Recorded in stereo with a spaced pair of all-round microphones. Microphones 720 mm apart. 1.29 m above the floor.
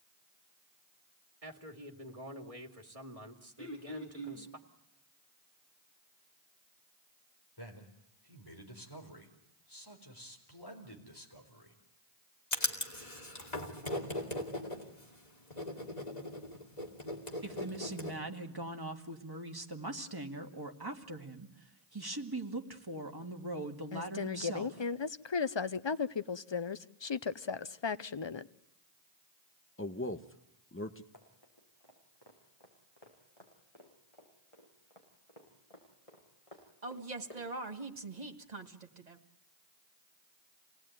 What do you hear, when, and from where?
1.4 s a man speaking: 55° right (ahead or behind), 2.5 m
3.6 s throat clearing: 20° left (ahead or behind), 4.5 m
7.6 s a man speaking: 35° left (ahead or behind), 4.5 m
12.5 s writing: 75° left (ahead or behind), 3 m
17.4 s a woman speaking: 30° right (ahead or behind), 1.9 m
23.9 s a woman speaking: 40° left (ahead or behind), 0.6 m
29.8 s a man speaking: 20° left (ahead or behind), 1.0 m
31.1 s running footsteps: 30° left (ahead or behind), 6 m; by 37.8 s 55° left (ahead or behind), 8 m
36.8 s a woman speaking: 75° right (ahead or behind), 1.7 m